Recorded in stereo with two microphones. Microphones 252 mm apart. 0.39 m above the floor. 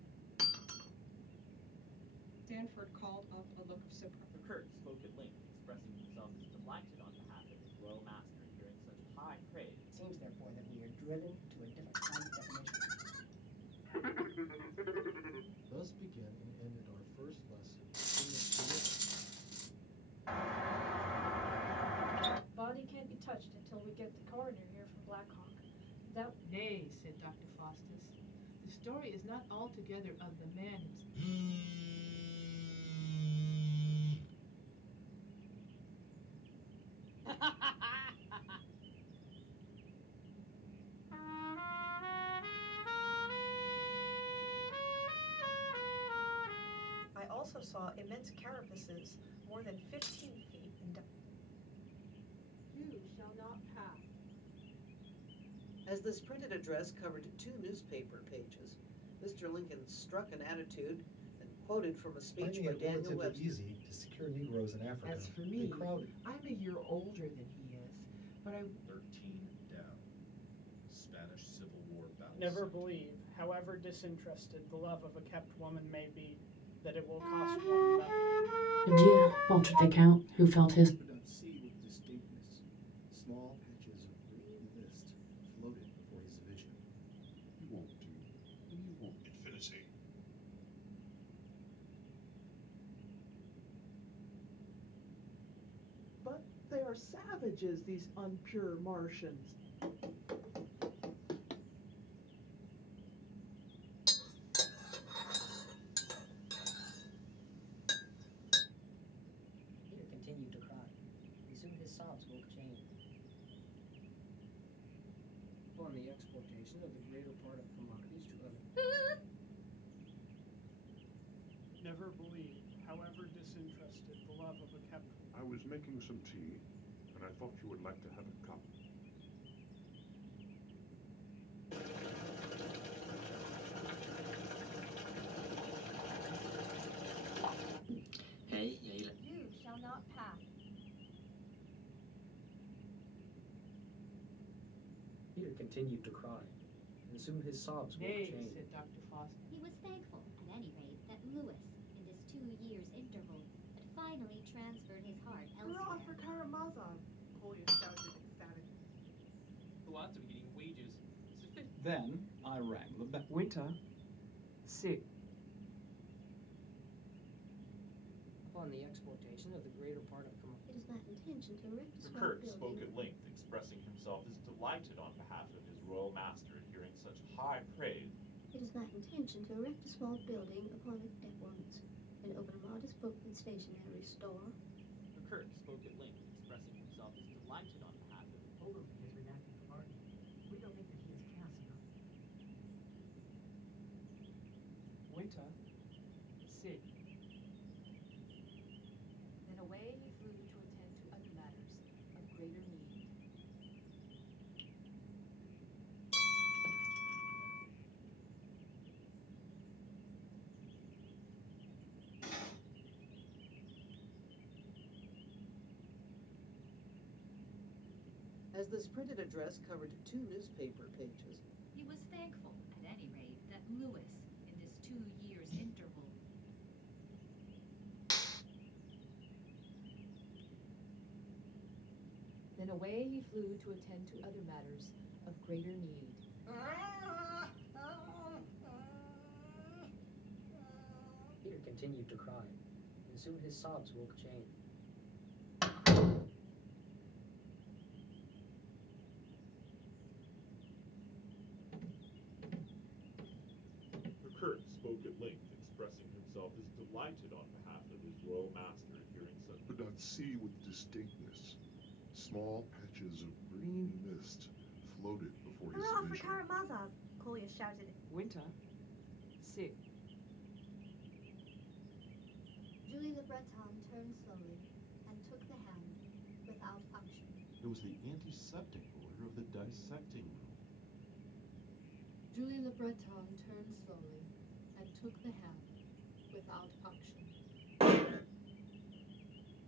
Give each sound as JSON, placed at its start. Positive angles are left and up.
{"t": 0.4, "sound": "breaking glass", "side_deg": -60, "distance_m": 0.9}
{"t": 2.5, "sound": "a woman speaking", "side_deg": -40, "distance_m": 1.2}
{"t": 4.3, "sound": "a man speaking", "side_deg": 0, "distance_m": 1.3}
{"t": 9.9, "sound": "a man speaking", "side_deg": -20, "distance_m": 1.6}
{"t": 11.9, "sound": "laughter", "side_deg": 15, "distance_m": 0.9}
{"t": 15.7, "sound": "a man speaking", "side_deg": -15, "distance_m": 1.1}
{"t": 17.9, "sound": "a rattle", "side_deg": -20, "distance_m": 1.2}
{"t": 20.3, "sound": "a doorbell", "side_deg": 0, "distance_m": 2.5}
{"t": 22.5, "sound": "a woman speaking", "side_deg": 15, "distance_m": 2.0}
{"t": 26.4, "sound": "a woman speaking", "side_deg": 40, "distance_m": 1.4}
{"t": 31.1, "sound": "a phone buzzing", "side_deg": 50, "distance_m": 0.8}
{"t": 37.2, "sound": "laughter", "side_deg": -15, "distance_m": 1.0}
{"t": 41.1, "sound": "a trumpet", "side_deg": 15, "distance_m": 1.0}
{"t": 47.1, "sound": "a woman speaking", "side_deg": 0, "distance_m": 1.9}
{"t": 50.0, "sound": "keys jangling", "side_deg": 20, "distance_m": 0.8}
{"t": 52.7, "sound": "a woman speaking", "side_deg": 50, "distance_m": 2.0}
{"t": 55.9, "sound": "a man speaking", "side_deg": 25, "distance_m": 1.2}
{"t": 62.4, "sound": "a man speaking", "side_deg": -30, "distance_m": 1.7}
{"t": 65.0, "sound": "a woman speaking", "side_deg": 45, "distance_m": 2.5}
{"t": 68.9, "sound": "a man speaking", "side_deg": 35, "distance_m": 1.6}
{"t": 72.4, "sound": "a man speaking", "side_deg": 20, "distance_m": 1.4}
{"t": 77.2, "sound": "a flute", "side_deg": -5, "distance_m": 1.5}
{"t": 78.9, "sound": "a woman speaking", "side_deg": 45, "distance_m": 2.0}
{"t": 81.0, "sound": "a man speaking", "side_deg": -35, "distance_m": 1.7}
{"t": 87.6, "sound": "a man speaking", "side_deg": 35, "distance_m": 1.8}
{"t": 89.2, "sound": "a man speaking", "side_deg": 30, "distance_m": 2.0}
{"t": 96.2, "sound": "a woman speaking", "side_deg": 10, "distance_m": 1.2}
{"t": 99.8, "sound": "running footsteps", "side_deg": -25, "distance_m": 1.1}
{"t": 104.1, "sound": "tapping", "side_deg": 15, "distance_m": 1.1}
{"t": 109.9, "sound": "a man speaking", "side_deg": -30, "distance_m": 1.5}
{"t": 115.7, "sound": "a man speaking", "side_deg": 40, "distance_m": 1.9}
{"t": 118.8, "sound": "singing", "side_deg": 35, "distance_m": 0.6}
{"t": 121.8, "sound": "a man speaking", "side_deg": 0, "distance_m": 1.3}
{"t": 125.3, "sound": "a man speaking", "side_deg": 10, "distance_m": 0.8}
{"t": 131.7, "sound": "boiling", "side_deg": 25, "distance_m": 1.6}
{"t": 137.9, "sound": "singing", "side_deg": -70, "distance_m": 1.0}
{"t": 139.2, "sound": "a woman speaking", "side_deg": 0, "distance_m": 2.0}
{"t": 145.4, "sound": "a man speaking", "side_deg": -10, "distance_m": 1.1}
{"t": 147.9, "sound": "a woman speaking", "side_deg": 25, "distance_m": 1.2}
{"t": 149.5, "sound": "a woman speaking", "side_deg": -20, "distance_m": 0.8}
{"t": 155.6, "sound": "a woman speaking", "side_deg": 10, "distance_m": 1.4}
{"t": 157.7, "sound": "breaking glass", "side_deg": 5, "distance_m": 1.8}
{"t": 159.9, "sound": "a man speaking", "side_deg": 0, "distance_m": 1.5}
{"t": 161.8, "sound": "a man speaking", "side_deg": -30, "distance_m": 1.3}
{"t": 163.3, "sound": "a woman speaking", "side_deg": -10, "distance_m": 1.0}
{"t": 168.4, "sound": "a man speaking", "side_deg": -20, "distance_m": 0.9}
{"t": 170.7, "sound": "a woman speaking", "side_deg": -5, "distance_m": 1.4}
{"t": 172.0, "sound": "a man speaking", "side_deg": 20, "distance_m": 1.3}
{"t": 178.5, "sound": "a woman speaking", "side_deg": 10, "distance_m": 1.6}
{"t": 185.2, "sound": "a man speaking", "side_deg": -20, "distance_m": 0.9}
{"t": 188.6, "sound": "a man speaking", "side_deg": 5, "distance_m": 2.5}
{"t": 195.1, "sound": "a woman speaking", "side_deg": 20, "distance_m": 2.0}
{"t": 199.5, "sound": "a woman speaking", "side_deg": 10, "distance_m": 2.0}
{"t": 204.6, "sound": "dripping", "side_deg": 10, "distance_m": 0.6}
{"t": 206.1, "sound": "a bell", "side_deg": 25, "distance_m": 1.4}
{"t": 212.2, "sound": "cutlery clinking", "side_deg": 30, "distance_m": 1.4}
{"t": 218.5, "sound": "a man speaking", "side_deg": -15, "distance_m": 0.8}
{"t": 221.8, "sound": "a woman speaking", "side_deg": 45, "distance_m": 1.9}
{"t": 225.5, "sound": "a snare drum", "side_deg": -25, "distance_m": 1.5}
{"t": 228.1, "sound": "a clap", "side_deg": 15, "distance_m": 0.6}
{"t": 232.6, "sound": "a woman speaking", "side_deg": -15, "distance_m": 1.4}
{"t": 236.5, "sound": "crying", "side_deg": -5, "distance_m": 1.5}
{"t": 241.4, "sound": "a man speaking", "side_deg": 15, "distance_m": 1.5}
{"t": 245.6, "sound": "a door slam", "side_deg": 0, "distance_m": 1.8}
{"t": 251.7, "sound": "a rattle", "side_deg": -35, "distance_m": 0.8}
{"t": 254.2, "sound": "a man speaking", "side_deg": 20, "distance_m": 1.3}
{"t": 259.7, "sound": "a man speaking", "side_deg": 0, "distance_m": 0.8}
{"t": 265.7, "sound": "a woman speaking", "side_deg": -10, "distance_m": 1.1}
{"t": 268.1, "sound": "a woman speaking", "side_deg": 0, "distance_m": 0.9}
{"t": 272.8, "sound": "a woman speaking", "side_deg": 15, "distance_m": 2.0}
{"t": 277.6, "sound": "a man speaking", "side_deg": -15, "distance_m": 1.4}
{"t": 282.3, "sound": "a woman speaking", "side_deg": -40, "distance_m": 1.2}
{"t": 287.8, "sound": "hammering", "side_deg": -25, "distance_m": 0.7}